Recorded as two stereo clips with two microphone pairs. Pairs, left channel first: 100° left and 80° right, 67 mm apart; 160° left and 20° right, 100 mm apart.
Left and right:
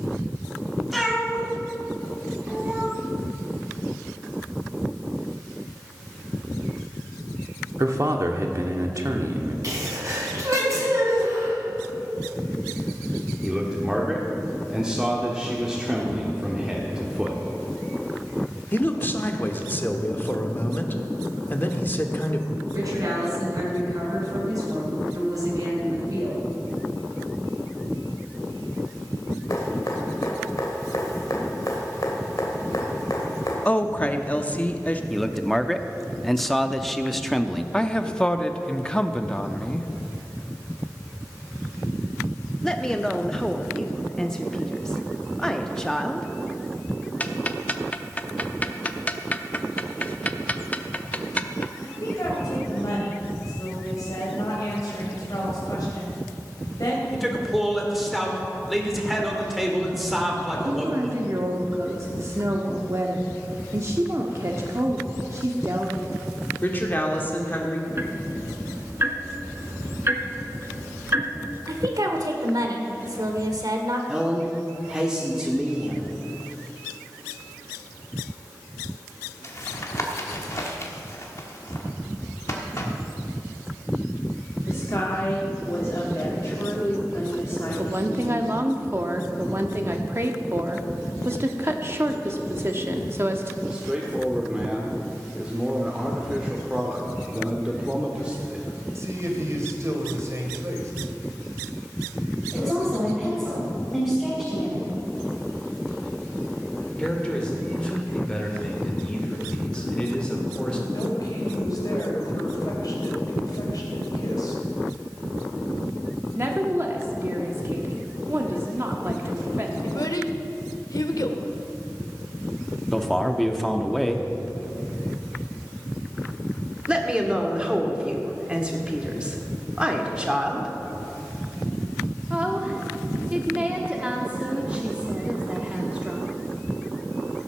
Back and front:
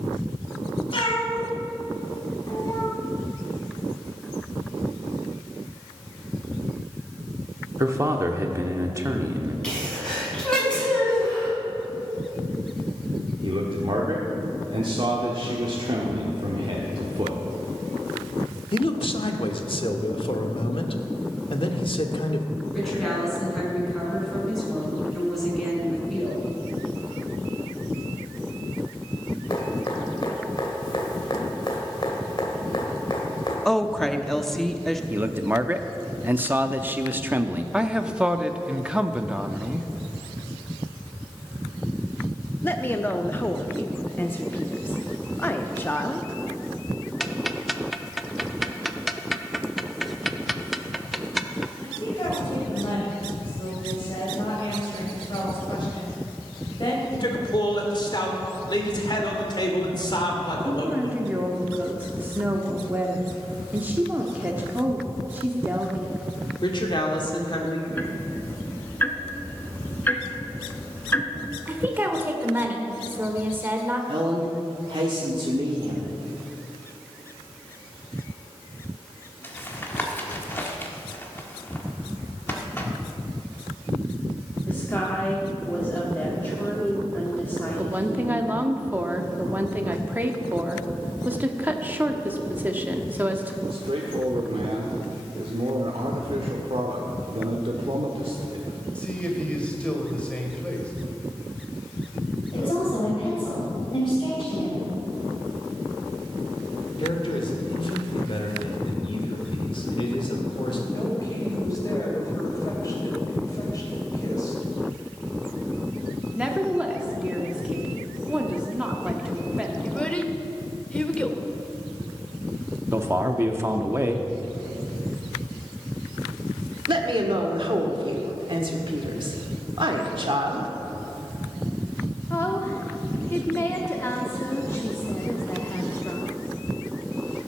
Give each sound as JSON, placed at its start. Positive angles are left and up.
{"t": 0.9, "sound": "a cat meowing", "azimuth_deg": -170, "distance_m": 2.5}
{"t": 7.8, "sound": "a man speaking", "azimuth_deg": -70, "distance_m": 1.2}
{"t": 9.6, "sound": "a sneeze", "azimuth_deg": -115, "distance_m": 5.5}
{"t": 13.4, "sound": "a man speaking", "azimuth_deg": 0, "distance_m": 1.3}
{"t": 18.7, "sound": "a man speaking", "azimuth_deg": 155, "distance_m": 1.1}
{"t": 22.7, "sound": "a woman speaking", "azimuth_deg": -110, "distance_m": 5.5}
{"t": 29.5, "sound": "dripping", "azimuth_deg": 125, "distance_m": 2.0}
{"t": 33.6, "sound": "a woman speaking", "azimuth_deg": 80, "distance_m": 0.7}
{"t": 35.1, "sound": "a man speaking", "azimuth_deg": 15, "distance_m": 0.6}
{"t": 37.7, "sound": "a man speaking", "azimuth_deg": 45, "distance_m": 0.6}
{"t": 42.6, "sound": "a woman speaking", "azimuth_deg": 165, "distance_m": 0.6}
{"t": 47.2, "sound": "ticking", "azimuth_deg": 70, "distance_m": 0.6}
{"t": 51.8, "sound": "a woman speaking", "azimuth_deg": 125, "distance_m": 3.0}
{"t": 57.1, "sound": "a man speaking", "azimuth_deg": -165, "distance_m": 2.0}
{"t": 60.6, "sound": "a woman speaking", "azimuth_deg": -85, "distance_m": 1.1}
{"t": 66.6, "sound": "a woman speaking", "azimuth_deg": 155, "distance_m": 1.8}
{"t": 68.0, "sound": "ticking", "azimuth_deg": -130, "distance_m": 1.1}
{"t": 71.7, "sound": "a woman speaking", "azimuth_deg": -85, "distance_m": 1.7}
{"t": 74.1, "sound": "a man speaking", "azimuth_deg": 0, "distance_m": 1.5}
{"t": 79.4, "sound": "tapping", "azimuth_deg": 100, "distance_m": 1.5}
{"t": 84.7, "sound": "a woman speaking", "azimuth_deg": 105, "distance_m": 1.4}
{"t": 87.8, "sound": "a woman speaking", "azimuth_deg": -80, "distance_m": 1.0}
{"t": 93.6, "sound": "a man speaking", "azimuth_deg": -5, "distance_m": 1.1}
{"t": 99.0, "sound": "a man speaking", "azimuth_deg": -120, "distance_m": 2.0}
{"t": 102.5, "sound": "a woman speaking", "azimuth_deg": -160, "distance_m": 3.5}
{"t": 107.0, "sound": "a man speaking", "azimuth_deg": 175, "distance_m": 2.0}
{"t": 110.9, "sound": "a woman speaking", "azimuth_deg": 110, "distance_m": 3.0}
{"t": 116.3, "sound": "a woman speaking", "azimuth_deg": -95, "distance_m": 0.9}
{"t": 119.8, "sound": "a child speaking", "azimuth_deg": 85, "distance_m": 1.2}
{"t": 122.9, "sound": "a man speaking", "azimuth_deg": 15, "distance_m": 1.0}
{"t": 126.9, "sound": "a woman speaking", "azimuth_deg": -10, "distance_m": 1.6}
{"t": 132.3, "sound": "a woman speaking", "azimuth_deg": -145, "distance_m": 0.9}